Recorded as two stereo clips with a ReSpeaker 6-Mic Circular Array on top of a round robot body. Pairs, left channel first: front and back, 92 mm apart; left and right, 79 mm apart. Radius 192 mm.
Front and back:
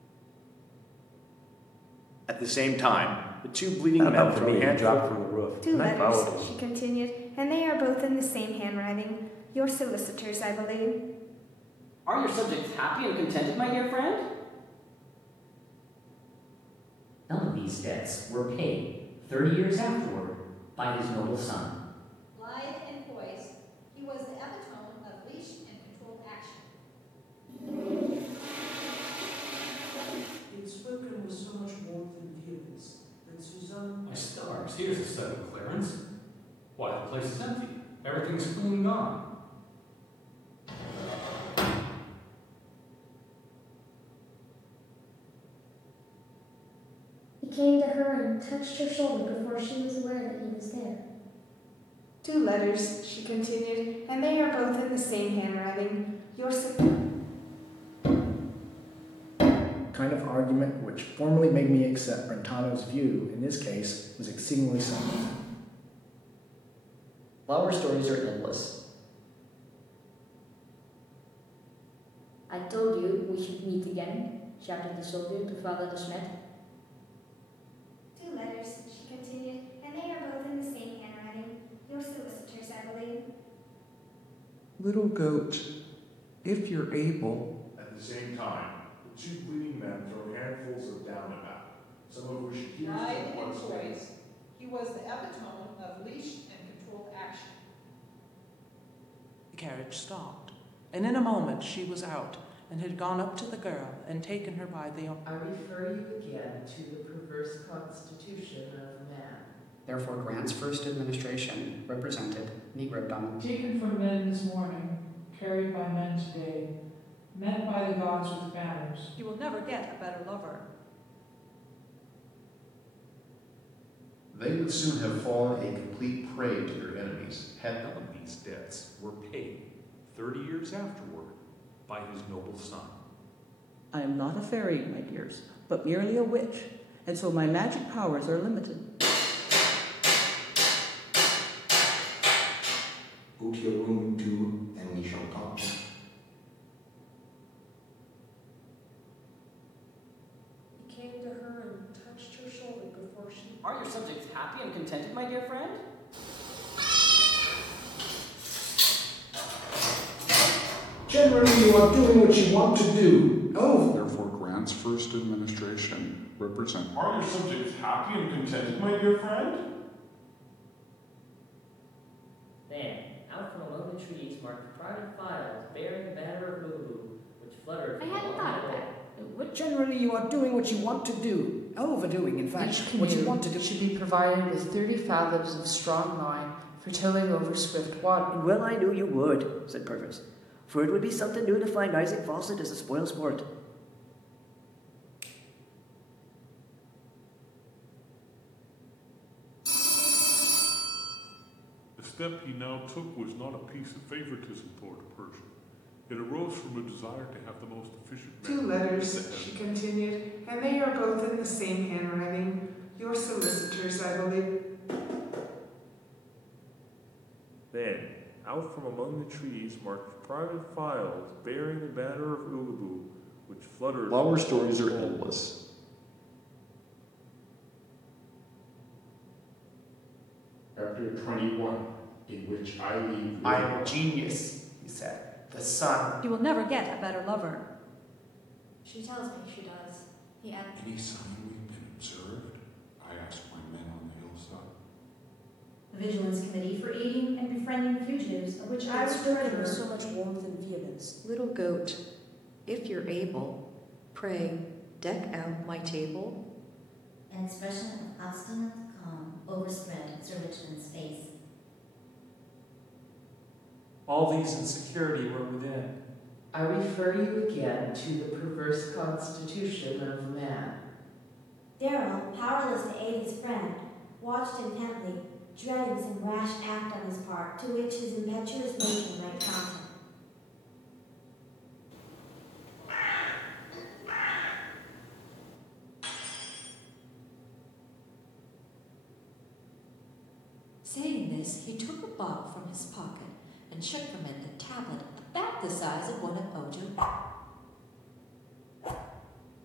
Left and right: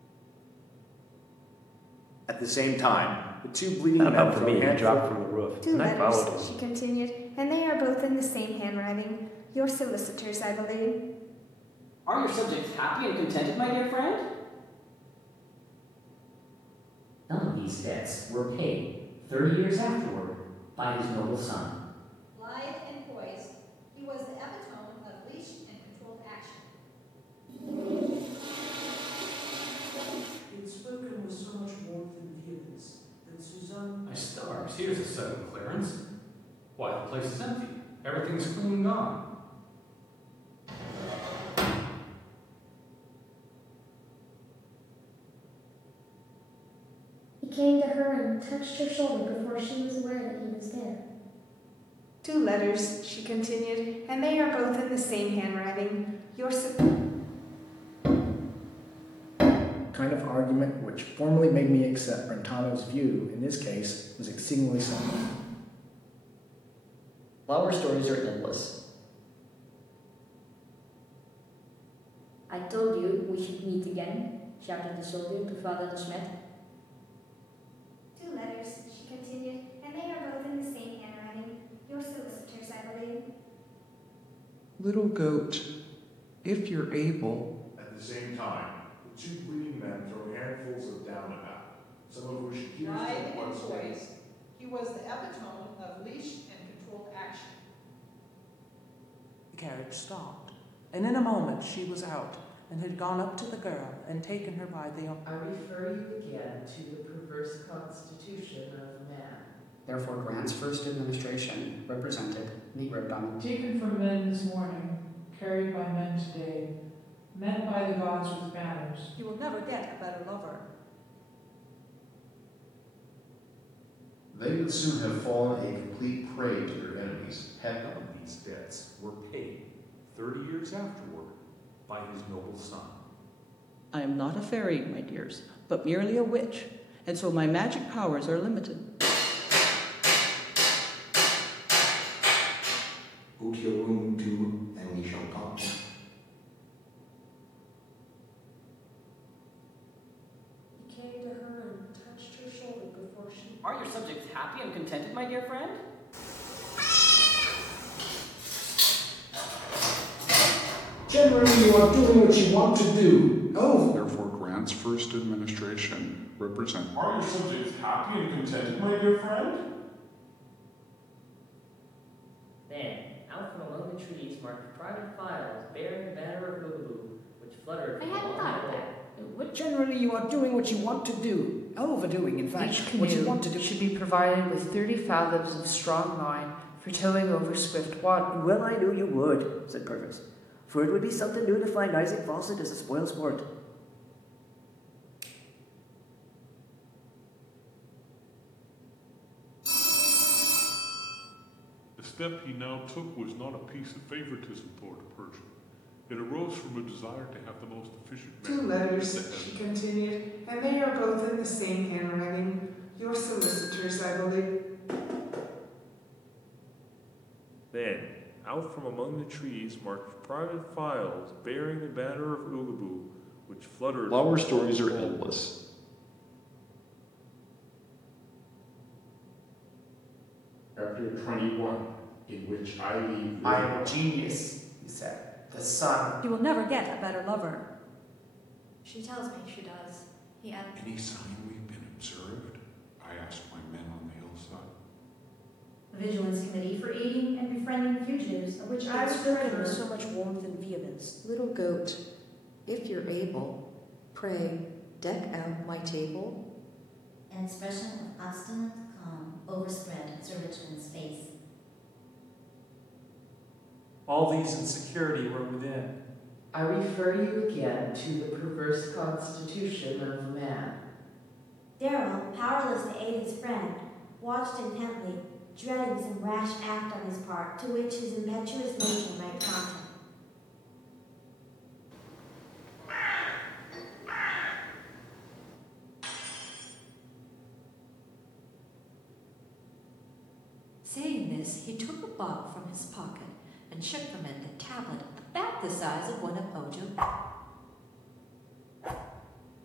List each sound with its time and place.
2.3 s a man speaking: 80° left, 1.0 m
4.0 s a man speaking: 35° right, 0.9 m
5.6 s a woman speaking: 60° left, 1.0 m
12.1 s a man speaking: 75° left, 1.1 m
17.3 s a man speaking: 80° right, 1.6 m
22.4 s a woman speaking: 40° right, 3 m
27.5 s a toilet flushing: 105° right, 0.7 m
30.5 s a woman speaking: 35° right, 3 m
34.1 s a man speaking: 15° right, 2.5 m
40.7 s a drawer: 45° right, 0.6 m
47.4 s a woman speaking: 40° right, 1.5 m
52.2 s a woman speaking: 10° right, 1.9 m
56.8 s a thud: 15° right, 1.3 m
59.9 s a man speaking: 50° left, 1.0 m
64.7 s a drawer: 15° right, 2.5 m
67.5 s a man speaking: 135° left, 1.5 m
72.5 s a woman speaking: 40° right, 1.9 m
78.2 s a woman speaking: 25° right, 3 m
84.8 s a woman speaking: 25° right, 0.9 m
87.8 s a man speaking: 35° left, 2.0 m
92.8 s a woman speaking: 10° left, 2.5 m
99.5 s a woman speaking: 95° left, 0.9 m
105.2 s a woman speaking: 40° left, 3 m
109.9 s a man speaking: 90° left, 1.4 m
113.4 s a woman speaking: 10° left, 2.5 m
119.2 s a woman speaking: 105° right, 1.2 m
124.3 s a man speaking: 90° left, 1.5 m
127.8 s a man speaking: 85° right, 1.3 m
133.9 s a woman speaking: 170° right, 0.8 m
139.0 s hammering: 30° left, 2 m
143.4 s a man speaking: 25° left, 3 m
145.6 s a guitar: 60° left, 2.5 m
150.8 s a woman speaking: 60° left, 2 m
153.6 s a man speaking: 150° right, 1.3 m
156.1 s a cat meowing: 150° left, 0.7 m
158.0 s keys jangling: 20° left, 3.5 m
161.1 s a man speaking: 60° left, 1.7 m
163.9 s a man speaking: 15° right, 1.0 m
166.9 s a man speaking: 70° right, 1.9 m
172.7 s a man speaking: 10° right, 2 m
178.0 s a woman speaking: 55° left, 1.2 m
179.6 s a man speaking: 45° left, 1.0 m
182.6 s a woman speaking: 150° left, 1.0 m
188.3 s a man speaking: 100° left, 0.9 m
195.2 s a finger snap: 120° right, 0.9 m
199.7 s a phone ringing: 45° left, 1.4 m
202.0 s a man speaking: 35° left, 1.0 m
208.4 s a woman speaking: 65° left, 2.5 m
213.4 s a buzzer: 105° left, 0.9 m
214.9 s knocking: 10° right, 2 m
217.7 s a man speaking: 175° left, 0.8 m
224.1 s a man speaking: 155° left, 0.8 m
230.8 s a man speaking: 30° left, 3 m
233.4 s a man speaking: 80° right, 1.7 m
236.2 s a woman speaking: 115° right, 0.9 m
238.8 s a woman speaking: 5° right, 1.8 m
240.8 s a man speaking: 10° left, 1.3 m
245.9 s a woman speaking: 20° left, 3 m
248.9 s a woman speaking: 160° left, 1.1 m
251.2 s a woman speaking: 100° left, 1.0 m
257.3 s a woman speaking: 5° left, 3.5 m
264.1 s a man speaking: 135° right, 1.3 m
266.5 s a woman speaking: 20° left, 3.5 m
271.8 s a woman speaking: 10° right, 2.5 m
278.8 s a rattle: 45° left, 1.6 m
281.9 s a bird: 10° left, 0.6 m
286.0 s cutlery clinking: straight ahead, 3 m
290.9 s a woman speaking: 25° right, 1.3 m
297.0 s a whoosh: 15° right, 0.7 m